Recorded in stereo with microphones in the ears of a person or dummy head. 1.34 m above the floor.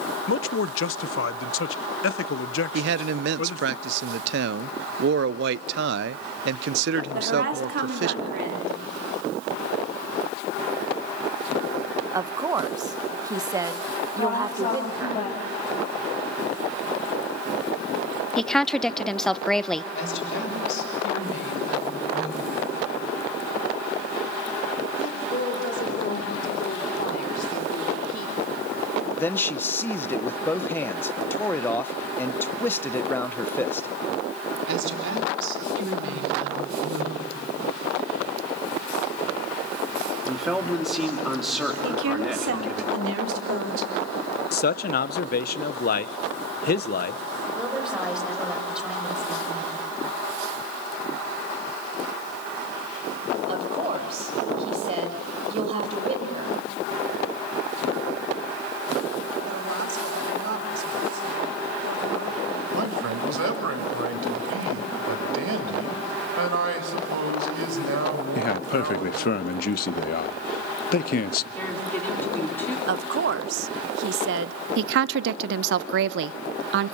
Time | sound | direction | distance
0.3 | a man speaking | 70° left (ahead or behind) | 0.7 m
2.7 | a man speaking | 60° right (ahead or behind) | 0.5 m
7.1 | a woman speaking | 60° right (ahead or behind) | 3.5 m
12.1 | a woman speaking | 20° right (ahead or behind) | 0.9 m
14.2 | a woman speaking | 40° left (ahead or behind) | 2.5 m
18.4 | a woman speaking | 5° left (ahead or behind) | 0.7 m
19.9 | a woman speaking | 85° left | 6.5 m
25.0 | a woman speaking | 50° left (ahead or behind) | 3 m
29.2 | a man speaking | 10° left (ahead or behind) | 0.8 m
34.7 | a woman speaking | 75° right (ahead or behind) | 4.5 m
40.2 | a man speaking | centre (ahead or behind) | 3 m
41.8 | a woman speaking | 75° right (ahead or behind) | 4.5 m
44.5 | a man speaking | 55° left (ahead or behind) | 1.0 m
47.5 | a woman speaking | 5° right (ahead or behind) | 6.5 m
53.5 | a woman speaking | 35° right (ahead or behind) | 7 m
59.5 | a woman speaking | 80° right | 6 m
62.7 | a man speaking | 85° right | 5 m
68.3 | a man speaking | 55° left (ahead or behind) | 0.9 m
71.5 | a woman speaking | 15° left (ahead or behind) | 4.5 m
72.9 | a woman speaking | 65° right (ahead or behind) | 0.8 m
74.8 | a woman speaking | 65° right (ahead or behind) | 0.5 m